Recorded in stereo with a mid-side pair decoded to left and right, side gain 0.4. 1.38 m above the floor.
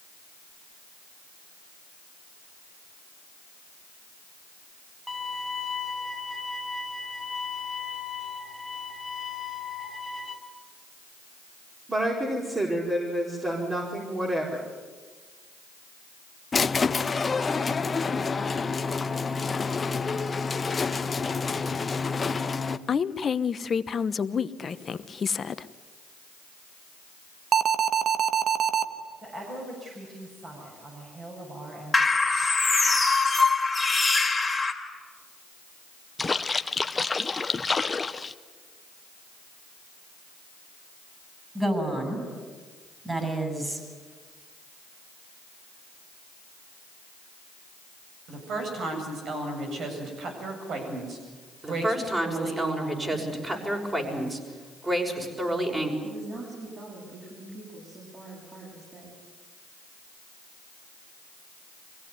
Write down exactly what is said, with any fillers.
But I consider that it has done nothing whatever. I am paying you three pounds a week, I think, he said. The ever-retreating summit on the hill of our ancestors. Go on. That is... For the first time since Eleanor had chosen to cut their acquaintance, For the first time since Eleanor had chosen to cut their acquaintance, Grace was thoroughly angry. It was not to be thought of between people so far apart as they.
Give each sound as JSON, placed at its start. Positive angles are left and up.
{"t": 5.1, "sound": "a violin", "azimuth_deg": -10, "distance_m": 5.0}
{"t": 11.9, "sound": "a woman speaking", "azimuth_deg": -30, "distance_m": 4.5}
{"t": 16.5, "sound": "a squeak", "azimuth_deg": 35, "distance_m": 0.9}
{"t": 22.9, "sound": "a woman speaking", "azimuth_deg": 45, "distance_m": 1.0}
{"t": 27.5, "sound": "an alarm", "azimuth_deg": -65, "distance_m": 1.2}
{"t": 29.2, "sound": "a woman speaking", "azimuth_deg": -40, "distance_m": 6.5}
{"t": 31.9, "sound": "a bird", "azimuth_deg": 15, "distance_m": 2.5}
{"t": 36.2, "sound": "a splash", "azimuth_deg": 30, "distance_m": 0.9}
{"t": 41.5, "sound": "a woman speaking", "azimuth_deg": -20, "distance_m": 7.0}
{"t": 48.3, "sound": "a woman speaking", "azimuth_deg": -70, "distance_m": 8.0}
{"t": 51.6, "sound": "a woman speaking", "azimuth_deg": -20, "distance_m": 6.0}
{"t": 56.0, "sound": "a woman speaking", "azimuth_deg": -35, "distance_m": 9.5}